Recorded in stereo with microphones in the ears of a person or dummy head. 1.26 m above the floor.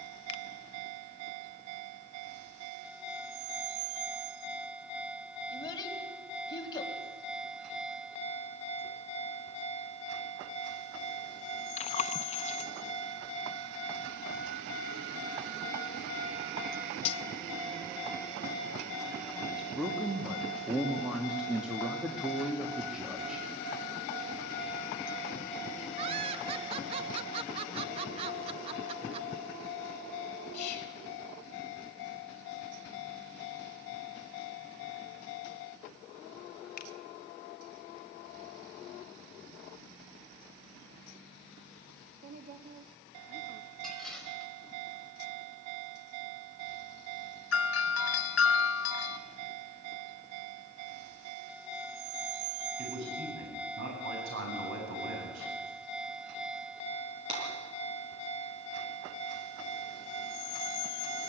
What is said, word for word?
You ready? Here we go. Broken by the formalized interrogatory of the judge. It was evening, not quite time to light the lamps.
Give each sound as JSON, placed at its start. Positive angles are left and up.
{"t": 0.3, "sound": "a finger snap", "side_deg": 35, "distance_m": 0.8}
{"t": 5.5, "sound": "a child speaking", "side_deg": 30, "distance_m": 4.0}
{"t": 11.8, "sound": "chewing", "side_deg": 35, "distance_m": 0.9}
{"t": 17.1, "sound": "cutlery clinking", "side_deg": 35, "distance_m": 0.7}
{"t": 19.4, "sound": "a man speaking", "side_deg": 0, "distance_m": 2.5}
{"t": 26.0, "sound": "laughter", "side_deg": -30, "distance_m": 2.0}
{"t": 30.5, "sound": "whispering", "side_deg": 45, "distance_m": 4.0}
{"t": 36.8, "sound": "a finger snap", "side_deg": 55, "distance_m": 1.5}
{"t": 42.2, "sound": "a woman speaking", "side_deg": -55, "distance_m": 1.8}
{"t": 43.8, "sound": "dishes clattering", "side_deg": 10, "distance_m": 4.0}
{"t": 47.5, "sound": "a doorbell", "side_deg": 65, "distance_m": 1.1}
{"t": 52.8, "sound": "a man speaking", "side_deg": -80, "distance_m": 9.5}
{"t": 57.3, "sound": "breaking glass", "side_deg": -30, "distance_m": 9.5}